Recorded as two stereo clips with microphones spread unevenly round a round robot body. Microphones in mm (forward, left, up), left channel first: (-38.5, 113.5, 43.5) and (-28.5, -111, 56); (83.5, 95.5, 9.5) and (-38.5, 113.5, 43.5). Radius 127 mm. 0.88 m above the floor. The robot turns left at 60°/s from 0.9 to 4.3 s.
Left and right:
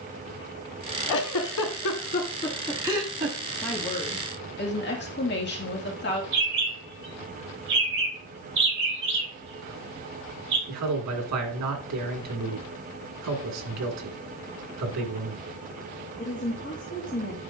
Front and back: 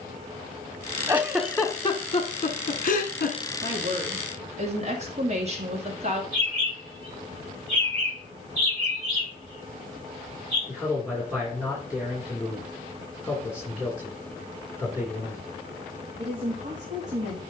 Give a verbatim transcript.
My word. Is an exclamation with a thousand. Huddled by the fire, not daring to move, helpless and guilty, a big woman. It is impossible to make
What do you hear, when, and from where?
1.1 s a giggle: 100° left, 1.3 m; by 3.4 s 40° right, 1.3 m
3.6 s a woman speaking: 175° left, 2 m; by 6.2 s 135° left, 2 m
6.3 s a bird: 130° right, 5.5 m
10.7 s a man speaking: 100° right, 2 m
16.2 s a woman speaking: 145° left, 1.8 m